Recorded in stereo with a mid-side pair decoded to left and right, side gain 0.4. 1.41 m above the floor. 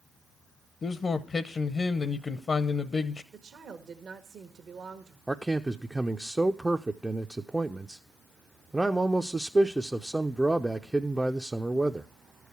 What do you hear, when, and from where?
0.8 s a man speaking: 45° left, 0.7 m
3.3 s a woman speaking: 60° right, 1.3 m
5.3 s a man speaking: 15° right, 0.6 m